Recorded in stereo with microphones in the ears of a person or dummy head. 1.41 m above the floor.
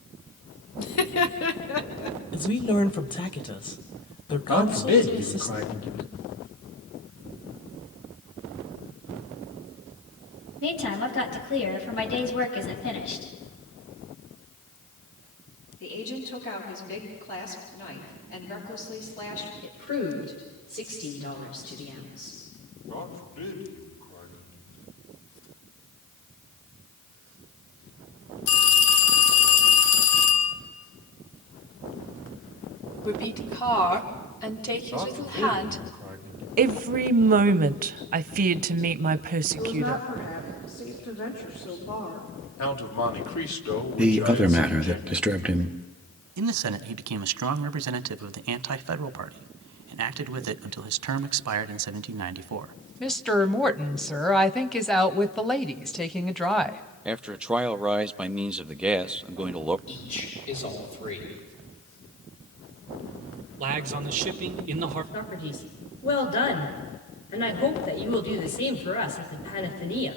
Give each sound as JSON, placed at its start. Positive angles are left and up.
{"t": 0.8, "sound": "laughter", "side_deg": 80, "distance_m": 1.3}
{"t": 2.3, "sound": "a woman speaking", "side_deg": 20, "distance_m": 1.2}
{"t": 4.5, "sound": "a man speaking", "side_deg": 80, "distance_m": 3.0}
{"t": 10.6, "sound": "a woman speaking", "side_deg": 65, "distance_m": 7.5}
{"t": 15.8, "sound": "a woman speaking", "side_deg": 45, "distance_m": 9.0}
{"t": 19.6, "sound": "a woman speaking", "side_deg": 55, "distance_m": 5.5}
{"t": 22.9, "sound": "a man speaking", "side_deg": 40, "distance_m": 8.5}
{"t": 28.5, "sound": "a phone ringing", "side_deg": 75, "distance_m": 2.5}
{"t": 33.0, "sound": "a woman speaking", "side_deg": 25, "distance_m": 3.0}
{"t": 34.9, "sound": "a man speaking", "side_deg": -10, "distance_m": 2.5}
{"t": 36.6, "sound": "a woman speaking", "side_deg": -45, "distance_m": 0.6}
{"t": 39.6, "sound": "a woman speaking", "side_deg": 70, "distance_m": 4.0}
{"t": 42.6, "sound": "a man speaking", "side_deg": 90, "distance_m": 3.0}
{"t": 44.0, "sound": "a man speaking", "side_deg": -5, "distance_m": 1.1}
{"t": 46.4, "sound": "a man speaking", "side_deg": -80, "distance_m": 0.8}
{"t": 53.0, "sound": "a woman speaking", "side_deg": 0, "distance_m": 0.9}
{"t": 57.0, "sound": "a man speaking", "side_deg": -5, "distance_m": 0.6}
{"t": 59.9, "sound": "a man speaking", "side_deg": 40, "distance_m": 7.0}
{"t": 63.6, "sound": "a man speaking", "side_deg": -40, "distance_m": 1.6}
{"t": 65.1, "sound": "a man speaking", "side_deg": 35, "distance_m": 4.5}